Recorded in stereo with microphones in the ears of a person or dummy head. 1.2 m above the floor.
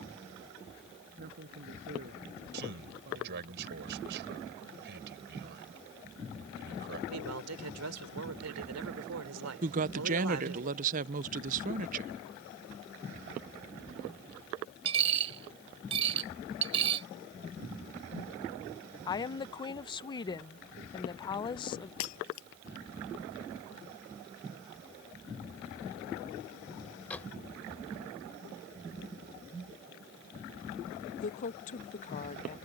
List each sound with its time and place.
1.2 s a man speaking: 50° right (ahead or behind)
2.5 s a man speaking: 60° right (ahead or behind)
7.1 s a man speaking: 85° right
9.6 s a woman speaking: 40° right (ahead or behind)
14.8 s a dropped coin: 35° right (ahead or behind)
19.1 s a woman speaking: 25° left (ahead or behind)
22.0 s breaking glass: 90° left
27.1 s a door slam: 5° left (ahead or behind)
31.2 s a woman speaking: 45° left (ahead or behind)